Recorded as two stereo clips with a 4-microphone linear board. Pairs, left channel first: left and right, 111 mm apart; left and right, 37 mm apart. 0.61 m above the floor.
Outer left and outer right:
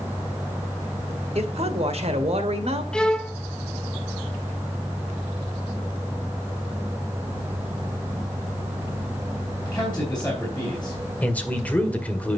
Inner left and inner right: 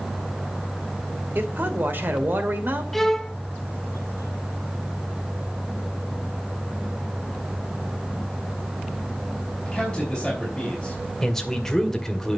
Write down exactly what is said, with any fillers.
If Pugwash had a watery mouth, counted the separate beads. Hence we drew the conclusion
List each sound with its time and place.
1.4 s a man speaking: 60° right (ahead or behind), 1.9 m
2.9 s a violin: 5° left (ahead or behind), 0.7 m
9.7 s a man speaking: 10° left (ahead or behind), 4 m
11.2 s a man speaking: 10° left (ahead or behind), 2 m